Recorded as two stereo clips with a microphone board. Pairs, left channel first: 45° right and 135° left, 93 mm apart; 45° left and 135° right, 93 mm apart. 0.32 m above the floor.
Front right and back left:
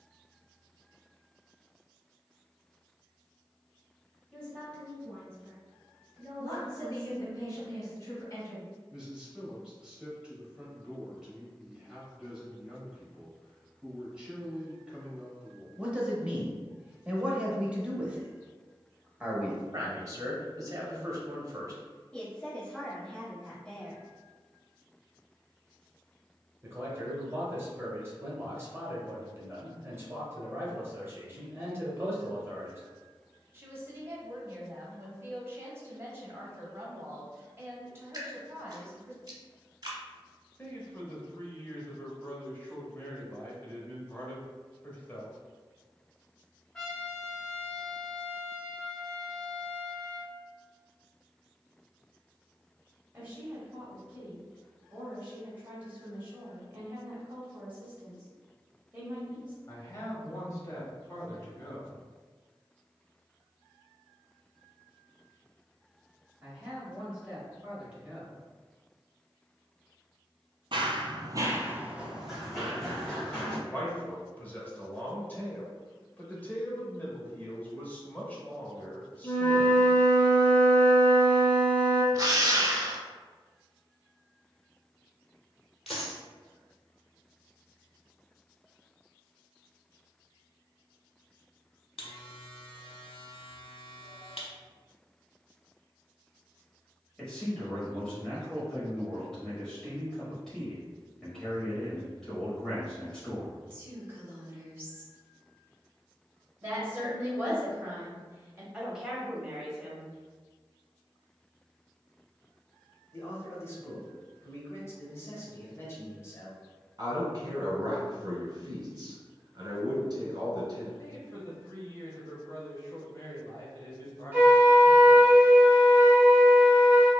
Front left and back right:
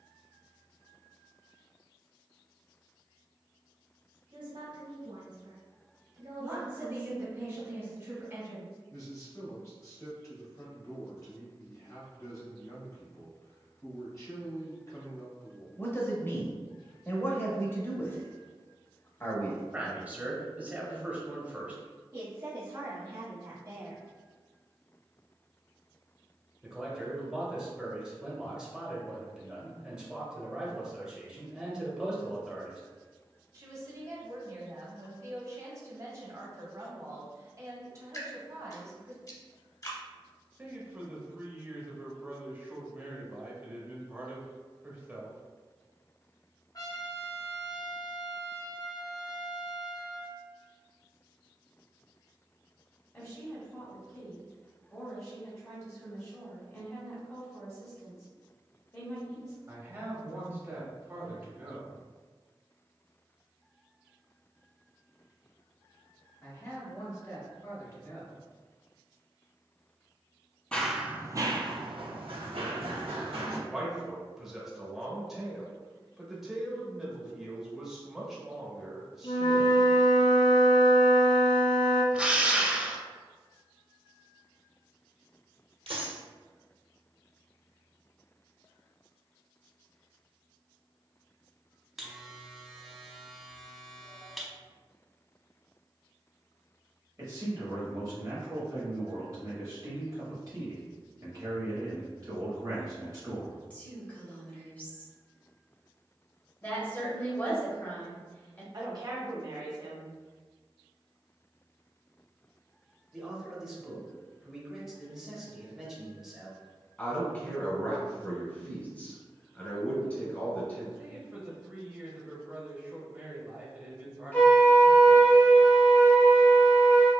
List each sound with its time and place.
4.3 s a woman speaking: 120° right, 1.9 m
6.4 s a woman speaking: 80° right, 1.8 m
8.9 s a man speaking: 60° left, 1.5 m
15.8 s a man speaking: 75° left, 0.9 m
19.7 s a man speaking: 160° left, 1.1 m
22.1 s a woman speaking: 115° right, 1.2 m
26.6 s a man speaking: 155° left, 1.2 m
33.5 s a woman speaking: 170° right, 1.3 m
38.1 s dripping: 95° left, 1.0 m
40.6 s a man speaking: 85° right, 1.0 m
46.7 s a trumpet: 35° left, 1.6 m
53.1 s a woman speaking: 80° left, 1.4 m
59.7 s a man speaking: 80° right, 1.3 m
66.4 s a man speaking: 65° left, 1.6 m
70.7 s running footsteps: 120° left, 0.5 m; by 73.6 s 125° right, 1.8 m
73.7 s a man speaking: 55° right, 1.0 m
79.2 s a flute: 30° left, 0.7 m
82.1 s a drill: 150° left, 0.6 m
85.9 s a dropped coin: 135° right, 1.7 m
92.0 s a buzzer: 45° right, 0.6 m
97.2 s a man speaking: 125° right, 1.2 m
103.7 s a woman speaking: 105° left, 1.6 m
106.6 s a woman speaking: 95° left, 1.6 m
108.7 s a woman speaking: 145° right, 1.3 m
113.1 s a man speaking: 55° right, 1.1 m
117.0 s a man speaking: 115° left, 1.3 m
121.0 s a man speaking: 70° right, 1.4 m
124.3 s a flute: 95° left, 0.8 m